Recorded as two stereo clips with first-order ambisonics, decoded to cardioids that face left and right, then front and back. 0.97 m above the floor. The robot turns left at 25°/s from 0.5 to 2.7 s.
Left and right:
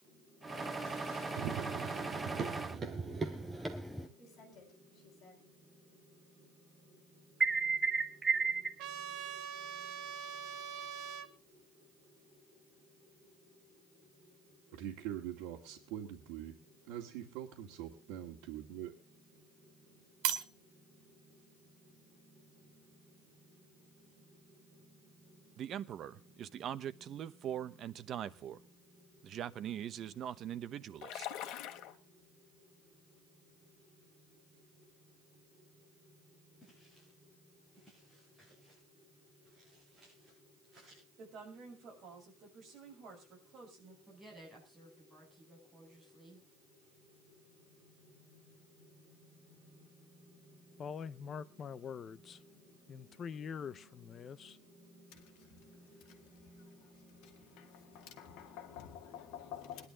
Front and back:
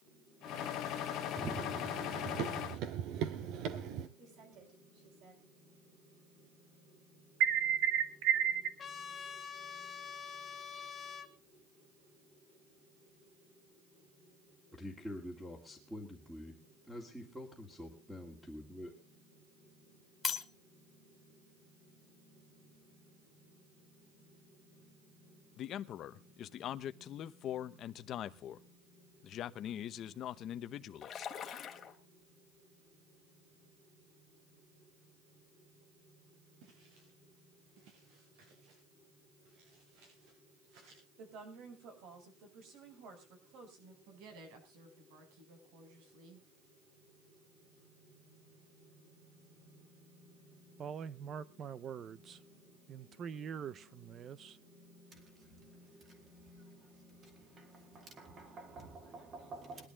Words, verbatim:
Who sent it? She said. But he carried it off splendidly, as he felt himself bound to admit. The Emperor is the object to live for and to die for. The Japanese is not an individualist. The thundering footfalls of the pursuing horse were close in the... Forget it, observed the barkeeper cautiously. Polly, mark my words. In three years from this...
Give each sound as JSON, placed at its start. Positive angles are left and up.
{"t": 1.4, "sound": "running footsteps", "azimuth_deg": -105, "distance_m": 2.0}
{"t": 4.2, "sound": "a woman speaking", "azimuth_deg": 140, "distance_m": 9.5}
{"t": 7.4, "sound": "an alarm", "azimuth_deg": -165, "distance_m": 1.7}
{"t": 8.8, "sound": "a trumpet", "azimuth_deg": -70, "distance_m": 1.5}
{"t": 14.7, "sound": "a man speaking", "azimuth_deg": -95, "distance_m": 2.5}
{"t": 20.2, "sound": "breaking glass", "azimuth_deg": -75, "distance_m": 2.5}
{"t": 25.6, "sound": "a man speaking", "azimuth_deg": -40, "distance_m": 0.9}
{"t": 31.0, "sound": "a splash", "azimuth_deg": 60, "distance_m": 1.6}
{"t": 36.6, "sound": "footsteps", "azimuth_deg": 175, "distance_m": 7.5}
{"t": 41.2, "sound": "a woman speaking", "azimuth_deg": -145, "distance_m": 6.5}
{"t": 44.1, "sound": "a woman speaking", "azimuth_deg": -175, "distance_m": 6.5}
{"t": 50.8, "sound": "a man speaking", "azimuth_deg": 135, "distance_m": 0.7}
{"t": 55.1, "sound": "tapping", "azimuth_deg": 115, "distance_m": 2.0}